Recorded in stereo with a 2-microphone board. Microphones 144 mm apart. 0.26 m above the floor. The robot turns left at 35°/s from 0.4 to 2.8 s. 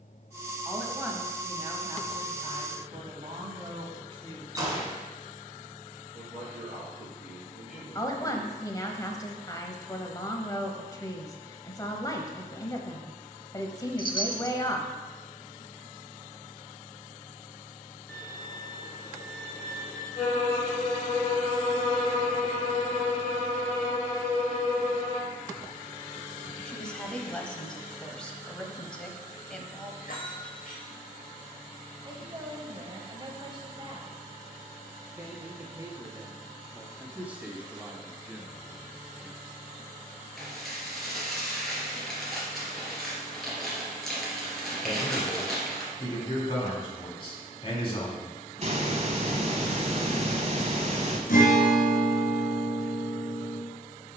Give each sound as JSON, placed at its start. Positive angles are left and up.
{"t": 0.7, "sound": "a woman speaking", "azimuth_deg": 0, "distance_m": 1.5}
{"t": 4.5, "sound": "a gunshot", "side_deg": -25, "distance_m": 1.8}
{"t": 6.1, "sound": "a man speaking", "side_deg": 15, "distance_m": 3.5}
{"t": 8.0, "sound": "a woman speaking", "side_deg": 25, "distance_m": 1.0}
{"t": 14.0, "sound": "a chime", "side_deg": 30, "distance_m": 0.5}
{"t": 18.1, "sound": "a violin", "side_deg": 5, "distance_m": 3.0}
{"t": 20.1, "sound": "a violin", "side_deg": 40, "distance_m": 3.5}
{"t": 26.6, "sound": "a woman speaking", "side_deg": 5, "distance_m": 1.0}
{"t": 30.0, "sound": "a bell", "side_deg": 65, "distance_m": 4.0}
{"t": 32.0, "sound": "a woman speaking", "side_deg": -35, "distance_m": 1.2}
{"t": 35.1, "sound": "a man speaking", "side_deg": -20, "distance_m": 2.0}
{"t": 37.0, "sound": "a man speaking", "side_deg": -10, "distance_m": 1.4}
{"t": 40.4, "sound": "dishes clattering", "side_deg": 0, "distance_m": 2.5}
{"t": 44.8, "sound": "a man speaking", "side_deg": 30, "distance_m": 1.7}
{"t": 48.6, "sound": "a hiss", "side_deg": -50, "distance_m": 1.1}
{"t": 51.3, "sound": "a guitar", "side_deg": 75, "distance_m": 1.6}